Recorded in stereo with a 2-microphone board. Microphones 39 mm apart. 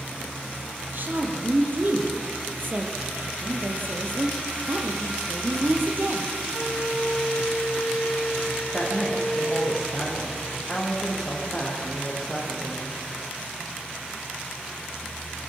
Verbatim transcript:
Shy indeed, said Captain very seriously. That would be trading once again. That night, the ball was started. Allison fell fast and was clapping.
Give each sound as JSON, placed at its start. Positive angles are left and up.
{"t": 0.9, "sound": "a woman speaking", "side_deg": -50, "distance_m": 4.0}
{"t": 6.5, "sound": "a flute", "side_deg": 35, "distance_m": 7.0}
{"t": 8.7, "sound": "a woman speaking", "side_deg": 15, "distance_m": 7.5}